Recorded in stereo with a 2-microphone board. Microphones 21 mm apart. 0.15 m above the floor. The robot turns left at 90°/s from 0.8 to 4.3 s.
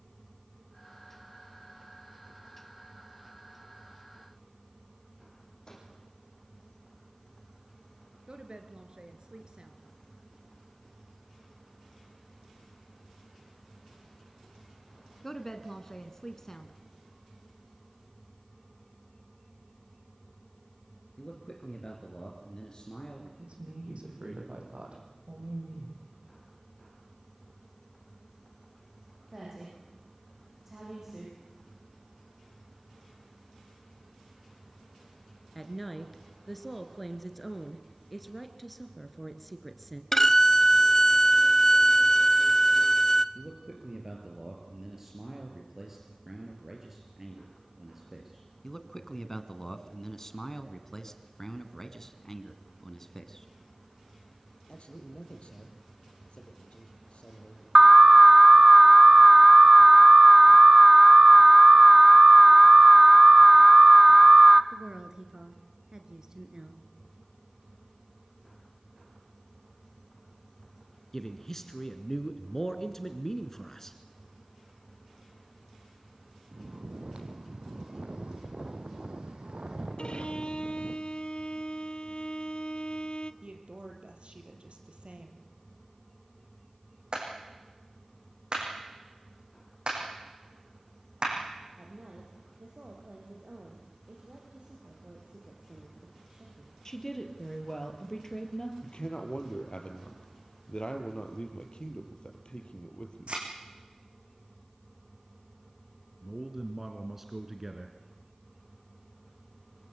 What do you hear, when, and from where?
5.7 s a microwave: 35° left (ahead or behind), 7 m
8.3 s a woman speaking: 50° right (ahead or behind), 2.5 m
15.2 s a woman speaking: 20° left (ahead or behind), 1.3 m
21.2 s a man speaking: 30° left (ahead or behind), 3 m
23.4 s a woman speaking: 75° right (ahead or behind), 7.5 m
29.3 s a woman speaking: 20° right (ahead or behind), 8.5 m
35.5 s a woman speaking: 5° left (ahead or behind), 1.8 m
40.1 s a violin: 20° left (ahead or behind), 0.7 m
43.4 s a man speaking: 20° right (ahead or behind), 3 m
48.6 s a man speaking: 20° left (ahead or behind), 1.7 m
54.7 s a man speaking: 70° left (ahead or behind), 4 m
57.8 s an alarm: 20° right (ahead or behind), 1.0 m
64.7 s a woman speaking: 35° right (ahead or behind), 2 m
71.1 s a man speaking: 20° left (ahead or behind), 1.5 m
76.5 s snoring: 65° right (ahead or behind), 1.7 m
80.0 s a violin: 60° left (ahead or behind), 0.9 m
83.4 s a woman speaking: 65° right (ahead or behind), 4 m
87.1 s a clap: 45° right (ahead or behind), 6.5 m
91.8 s a woman speaking: 70° right (ahead or behind), 4.5 m
96.8 s a woman speaking: 25° left (ahead or behind), 3.5 m
98.8 s a man speaking: 55° left (ahead or behind), 3 m
103.3 s a thud: 70° right (ahead or behind), 5 m
106.2 s a man speaking: 15° right (ahead or behind), 1.6 m